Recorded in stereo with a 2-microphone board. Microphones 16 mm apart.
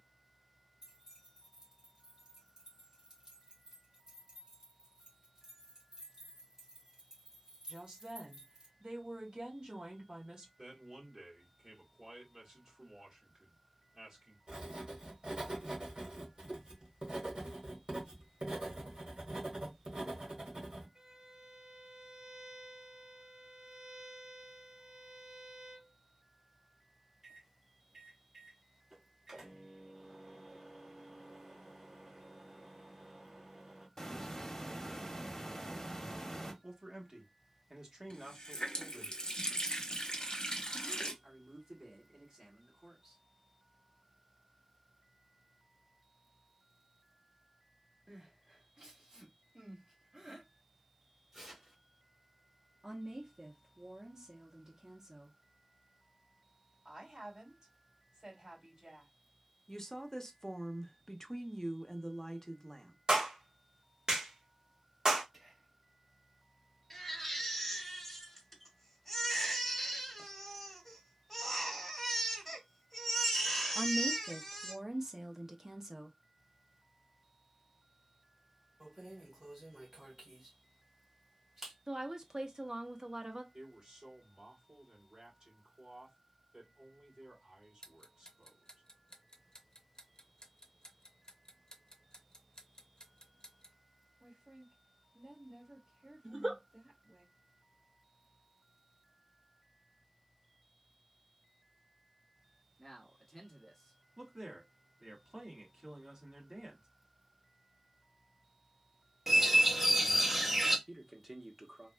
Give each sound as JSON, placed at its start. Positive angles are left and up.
{"t": 0.8, "sound": "keys jangling", "side_deg": -40, "distance_m": 2.0}
{"t": 7.7, "sound": "a woman speaking", "side_deg": -70, "distance_m": 1.7}
{"t": 10.6, "sound": "a man speaking", "side_deg": -35, "distance_m": 1.5}
{"t": 14.5, "sound": "writing", "side_deg": -70, "distance_m": 1.5}
{"t": 20.9, "sound": "a violin", "side_deg": -60, "distance_m": 0.6}
{"t": 27.2, "sound": "a microwave", "side_deg": -40, "distance_m": 1.5}
{"t": 34.0, "sound": "a hiss", "side_deg": 25, "distance_m": 0.8}
{"t": 36.6, "sound": "a man speaking", "side_deg": -40, "distance_m": 1.2}
{"t": 38.1, "sound": "a running tap", "side_deg": 60, "distance_m": 0.7}
{"t": 41.2, "sound": "a man speaking", "side_deg": -60, "distance_m": 2.5}
{"t": 48.1, "sound": "crying", "side_deg": -45, "distance_m": 1.5}
{"t": 51.3, "sound": "tearing paper", "side_deg": -25, "distance_m": 2.5}
{"t": 52.8, "sound": "a woman speaking", "side_deg": -35, "distance_m": 0.9}
{"t": 56.9, "sound": "a woman speaking", "side_deg": -55, "distance_m": 2.0}
{"t": 59.7, "sound": "a woman speaking", "side_deg": 30, "distance_m": 0.6}
{"t": 63.1, "sound": "a clap", "side_deg": -50, "distance_m": 1.4}
{"t": 65.3, "sound": "whispering", "side_deg": -25, "distance_m": 1.0}
{"t": 66.9, "sound": "a baby crying", "side_deg": 10, "distance_m": 0.9}
{"t": 73.8, "sound": "a woman speaking", "side_deg": -25, "distance_m": 0.6}
{"t": 78.8, "sound": "keys jangling", "side_deg": -25, "distance_m": 1.8}
{"t": 81.9, "sound": "a woman speaking", "side_deg": -40, "distance_m": 0.7}
{"t": 83.5, "sound": "a man speaking", "side_deg": -60, "distance_m": 2.5}
{"t": 87.8, "sound": "ticking", "side_deg": 55, "distance_m": 0.6}
{"t": 94.2, "sound": "a woman speaking", "side_deg": -55, "distance_m": 2.0}
{"t": 96.2, "sound": "a giggle", "side_deg": -45, "distance_m": 2.5}
{"t": 102.8, "sound": "a man speaking", "side_deg": 15, "distance_m": 1.3}
{"t": 104.2, "sound": "a man speaking", "side_deg": -45, "distance_m": 1.2}
{"t": 109.3, "sound": "a bird", "side_deg": -15, "distance_m": 0.6}
{"t": 110.9, "sound": "a man speaking", "side_deg": -15, "distance_m": 0.7}